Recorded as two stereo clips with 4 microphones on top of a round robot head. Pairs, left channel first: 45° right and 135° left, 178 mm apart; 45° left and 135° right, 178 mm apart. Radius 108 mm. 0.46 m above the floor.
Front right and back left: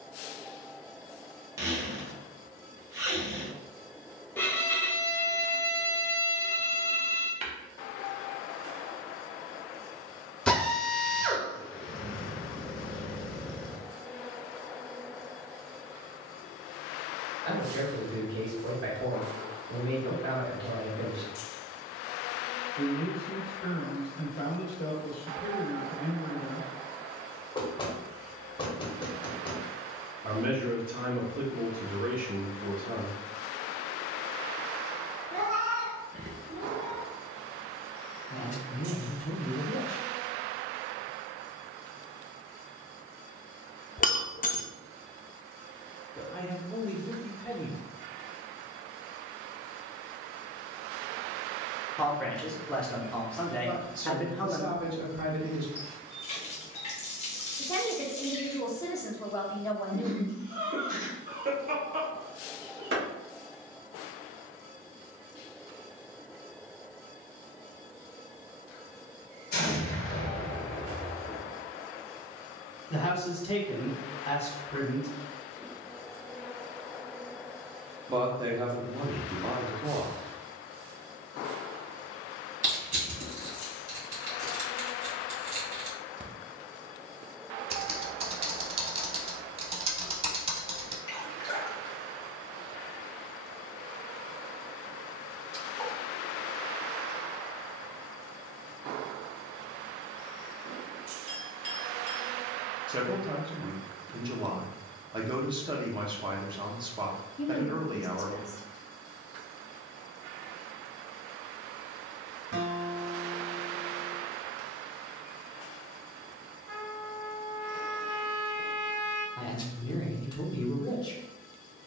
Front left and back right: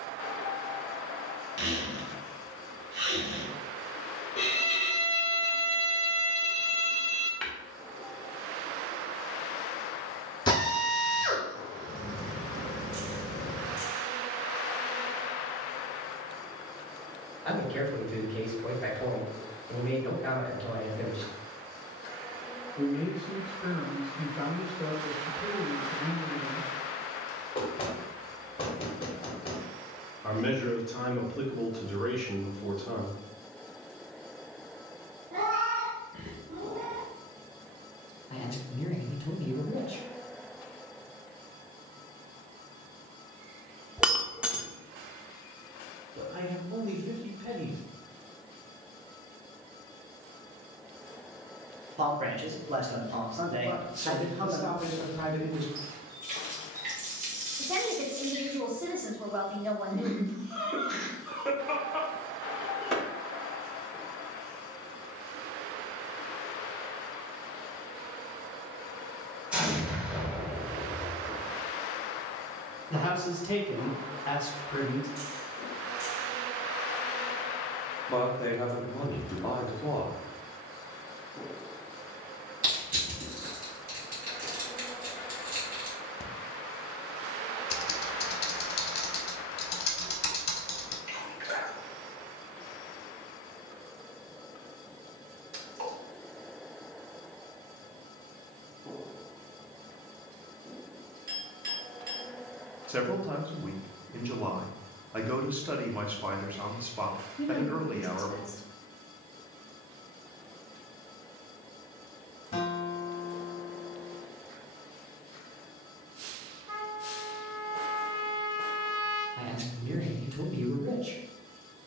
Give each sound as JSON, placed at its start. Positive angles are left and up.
{"t": 1.6, "sound": "a squeak", "azimuth_deg": -155, "distance_m": 1.7}
{"t": 4.4, "sound": "a violin", "azimuth_deg": 25, "distance_m": 0.9}
{"t": 7.4, "sound": "tapping", "azimuth_deg": 130, "distance_m": 1.2}
{"t": 10.5, "sound": "a drill", "azimuth_deg": 35, "distance_m": 1.4}
{"t": 17.4, "sound": "a man speaking", "azimuth_deg": 130, "distance_m": 2.0}
{"t": 22.8, "sound": "a man speaking", "azimuth_deg": -50, "distance_m": 1.9}
{"t": 27.6, "sound": "knocking", "azimuth_deg": 0, "distance_m": 1.2}
{"t": 30.2, "sound": "a man speaking", "azimuth_deg": 130, "distance_m": 1.0}
{"t": 35.3, "sound": "a cat meowing", "azimuth_deg": -175, "distance_m": 0.8}
{"t": 38.3, "sound": "a man speaking", "azimuth_deg": -5, "distance_m": 1.3}
{"t": 44.0, "sound": "breaking glass", "azimuth_deg": -55, "distance_m": 0.5}
{"t": 46.1, "sound": "a man speaking", "azimuth_deg": -120, "distance_m": 0.9}
{"t": 52.0, "sound": "a man speaking", "azimuth_deg": -125, "distance_m": 1.1}
{"t": 53.6, "sound": "a man speaking", "azimuth_deg": 140, "distance_m": 1.7}
{"t": 55.8, "sound": "a running tap", "azimuth_deg": -95, "distance_m": 1.1}
{"t": 57.6, "sound": "a woman speaking", "azimuth_deg": -70, "distance_m": 0.9}
{"t": 59.9, "sound": "laughter", "azimuth_deg": 130, "distance_m": 1.6}
{"t": 62.9, "sound": "a clap", "azimuth_deg": 130, "distance_m": 1.8}
{"t": 69.5, "sound": "an explosion", "azimuth_deg": -55, "distance_m": 1.5}
{"t": 72.9, "sound": "a man speaking", "azimuth_deg": -5, "distance_m": 1.5}
{"t": 78.1, "sound": "a man speaking", "azimuth_deg": 95, "distance_m": 0.9}
{"t": 82.6, "sound": "crushing", "azimuth_deg": 180, "distance_m": 2.0}
{"t": 86.2, "sound": "breathing", "azimuth_deg": 60, "distance_m": 0.6}
{"t": 87.7, "sound": "typing on a keyboard", "azimuth_deg": 80, "distance_m": 0.5}
{"t": 91.1, "sound": "dripping", "azimuth_deg": -110, "distance_m": 1.6}
{"t": 95.5, "sound": "a splash", "azimuth_deg": -120, "distance_m": 2.0}
{"t": 101.3, "sound": "a clink", "azimuth_deg": -170, "distance_m": 1.9}
{"t": 102.9, "sound": "a man speaking", "azimuth_deg": 155, "distance_m": 0.9}
{"t": 107.4, "sound": "a woman speaking", "azimuth_deg": -15, "distance_m": 0.9}
{"t": 112.5, "sound": "a guitar", "azimuth_deg": 105, "distance_m": 0.6}
{"t": 116.7, "sound": "a trumpet", "azimuth_deg": 150, "distance_m": 0.9}
{"t": 119.4, "sound": "a man speaking", "azimuth_deg": -100, "distance_m": 1.1}